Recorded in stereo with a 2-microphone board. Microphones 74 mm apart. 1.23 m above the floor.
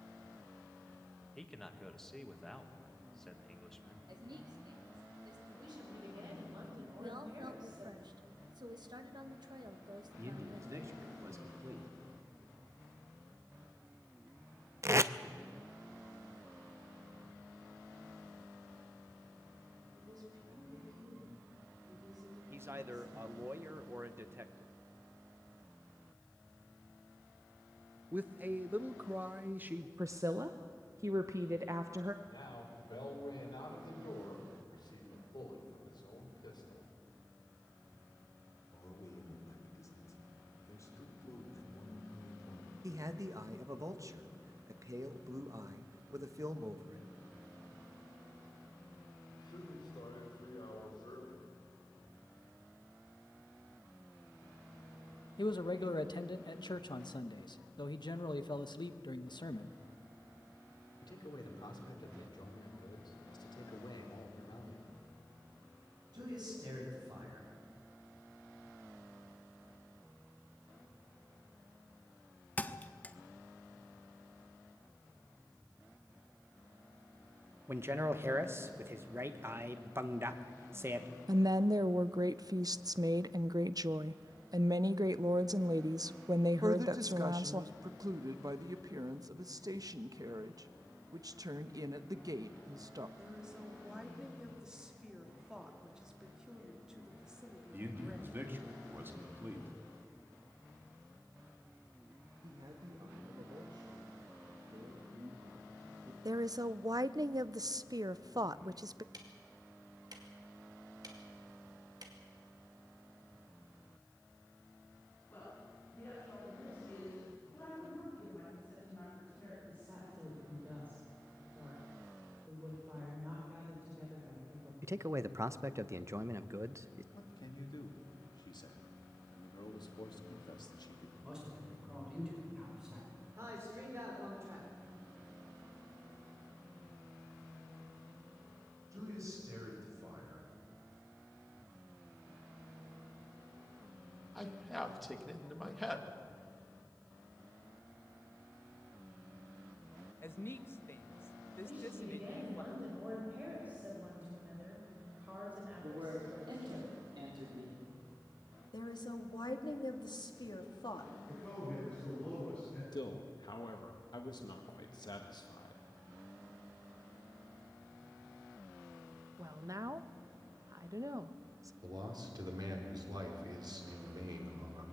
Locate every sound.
1.4 s a man speaking: 5° left (ahead or behind), 1.8 m
4.1 s a woman speaking: 75° right (ahead or behind), 3.5 m
5.6 s a woman speaking: 70° right (ahead or behind), 6 m
7.0 s a woman speaking: 75° right (ahead or behind), 1.8 m
10.2 s a man speaking: 40° right (ahead or behind), 2.5 m
14.8 s tape being pulled: 40° right (ahead or behind), 0.6 m
19.9 s a woman speaking: 65° right (ahead or behind), 6.5 m
22.5 s a man speaking: 35° right (ahead or behind), 1.1 m
28.1 s a man speaking: 25° right (ahead or behind), 0.6 m
30.0 s a woman speaking: 45° right (ahead or behind), 0.8 m
32.2 s a man speaking: 75° left (ahead or behind), 5.5 m
38.7 s a man speaking: 40° left (ahead or behind), 4 m
42.8 s a man speaking: 50° right (ahead or behind), 1.4 m
49.3 s a man speaking: 85° left, 4.5 m
55.4 s a man speaking: 80° left, 1.0 m
61.0 s a man speaking: 80° left, 3.5 m
66.1 s a man speaking: 75° right (ahead or behind), 8.5 m
72.6 s a thud: 25° left (ahead or behind), 0.8 m
77.7 s a man speaking: 35° right (ahead or behind), 1.3 m
81.3 s a woman speaking: 60° right (ahead or behind), 0.6 m
86.6 s a woman speaking: 55° right (ahead or behind), 1.0 m
93.2 s a woman speaking: 10° right (ahead or behind), 3 m
97.7 s a man speaking: 30° right (ahead or behind), 2.5 m
102.4 s a man speaking: 75° right (ahead or behind), 2 m
106.2 s a woman speaking: 60° right (ahead or behind), 0.6 m
109.1 s ticking: 60° right (ahead or behind), 2.5 m
115.3 s a woman speaking: 25° left (ahead or behind), 9.5 m
119.7 s a woman speaking: 30° right (ahead or behind), 5.5 m
124.8 s a man speaking: 40° right (ahead or behind), 0.8 m
127.1 s a man speaking: 80° left, 2.5 m
131.2 s a man speaking: 10° right (ahead or behind), 5.5 m
133.4 s a man speaking: 40° right (ahead or behind), 4 m
138.9 s a man speaking: 50° right (ahead or behind), 7 m
144.3 s a man speaking: centre (ahead or behind), 2 m
150.2 s a woman speaking: 35° left (ahead or behind), 1.1 m
151.6 s a woman speaking: 20° right (ahead or behind), 4.5 m
155.8 s a man speaking: 85° right, 3.5 m
158.7 s a woman speaking: 80° left, 2.5 m
161.3 s a man speaking: 15° left (ahead or behind), 9.5 m
162.9 s a man speaking: 75° left (ahead or behind), 1.7 m
169.4 s a woman speaking: 50° right (ahead or behind), 0.9 m
171.8 s a man speaking: 65° right (ahead or behind), 4 m